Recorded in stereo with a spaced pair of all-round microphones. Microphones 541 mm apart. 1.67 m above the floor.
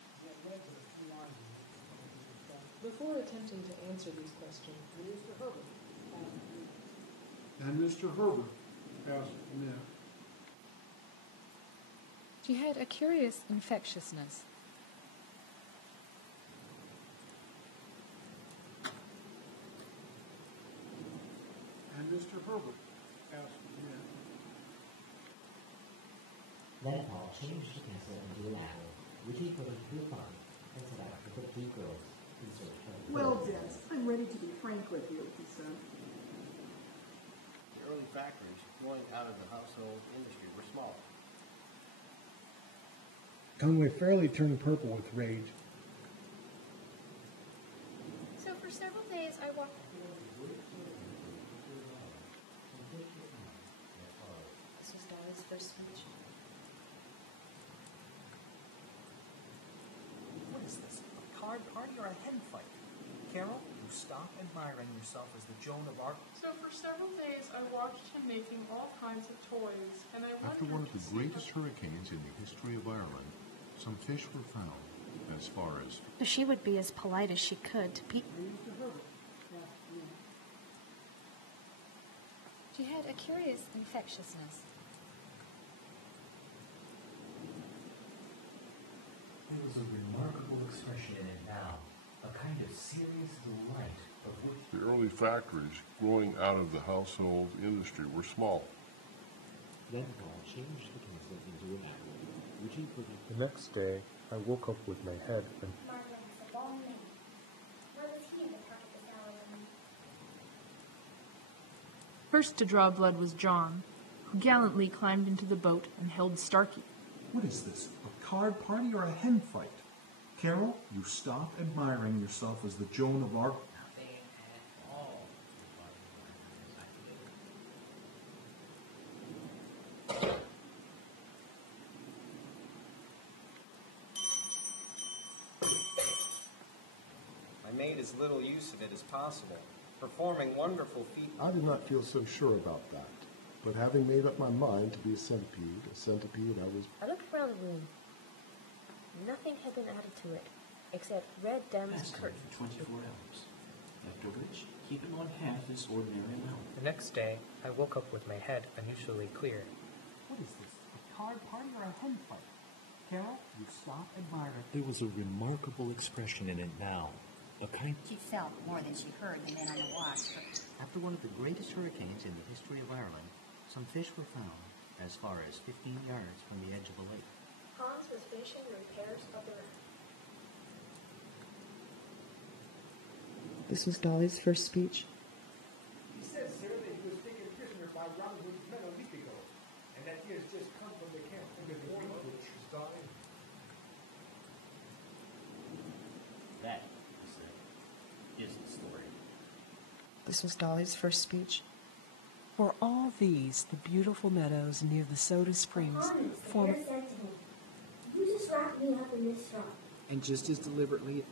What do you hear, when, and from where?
0.1 s a man speaking: 75° left (ahead or behind), 10 m; by 2.7 s 65° left (ahead or behind), 7.5 m
2.8 s a woman speaking: 5° right (ahead or behind), 7 m
4.9 s a man speaking: 5° left (ahead or behind), 7 m
7.6 s a man speaking: 30° left (ahead or behind), 4.5 m
12.4 s a woman speaking: 65° left (ahead or behind), 0.6 m
18.8 s keys jangling: 20° left (ahead or behind), 1.1 m
21.9 s a man speaking: 50° right (ahead or behind), 3.5 m
26.8 s a man speaking: 10° right (ahead or behind), 8.5 m
33.1 s a woman speaking: 25° left (ahead or behind), 3 m
37.8 s a man speaking: 65° right (ahead or behind), 3 m
43.6 s a man speaking: 15° right (ahead or behind), 1.0 m
48.4 s a woman speaking: 65° left (ahead or behind), 1.7 m
49.8 s a man speaking: 10° left (ahead or behind), 9 m
54.8 s a woman speaking: 80° left, 4.5 m
60.5 s a man speaking: 75° left (ahead or behind), 1.9 m
66.3 s a woman speaking: 80° left, 4 m
70.4 s a man speaking: 35° left (ahead or behind), 1.3 m
76.2 s a woman speaking: 40° right (ahead or behind), 0.7 m
78.3 s a man speaking: 20° left (ahead or behind), 3.5 m
82.7 s a woman speaking: 55° left (ahead or behind), 1.0 m
89.5 s a man speaking: 65° left (ahead or behind), 4.5 m
94.7 s a man speaking: 55° right (ahead or behind), 0.9 m
99.9 s a man speaking: 10° left (ahead or behind), 2 m
103.3 s a man speaking: 5° right (ahead or behind), 0.8 m
105.8 s a woman speaking: 55° left (ahead or behind), 8 m
112.3 s a woman speaking: 35° right (ahead or behind), 0.6 m
117.3 s a man speaking: 25° right (ahead or behind), 2.0 m
123.7 s a man speaking: 45° left (ahead or behind), 6.5 m
130.1 s a door slam: 10° right (ahead or behind), 8.5 m
134.2 s a bell: 75° left (ahead or behind), 6.5 m
137.6 s a man speaking: 75° left (ahead or behind), 2 m
141.4 s a man speaking: 40° left (ahead or behind), 1.0 m
147.0 s a woman speaking: 65° left (ahead or behind), 1.2 m
151.9 s a man speaking: 45° left (ahead or behind), 4 m
156.8 s a man speaking: 70° left (ahead or behind), 1.1 m
160.3 s a man speaking: 40° left (ahead or behind), 1.4 m
164.7 s a man speaking: 15° left (ahead or behind), 0.9 m
168.1 s a woman speaking: 50° left (ahead or behind), 2.5 m
169.5 s a bird: 65° left (ahead or behind), 2 m
170.8 s a man speaking: 40° right (ahead or behind), 1.2 m
177.8 s a woman speaking: 80° left, 7.5 m
183.7 s a woman speaking: 15° left (ahead or behind), 0.5 m
186.2 s a man speaking: 15° left (ahead or behind), 8 m
191.6 s a man speaking: 85° left, 5 m
196.6 s a man speaking: 60° right (ahead or behind), 2.5 m
200.3 s a woman speaking: 65° left (ahead or behind), 0.8 m
202.6 s a woman speaking: 65° left (ahead or behind), 0.5 m
205.8 s a woman speaking: 70° left (ahead or behind), 7 m
210.1 s a man speaking: 30° right (ahead or behind), 0.8 m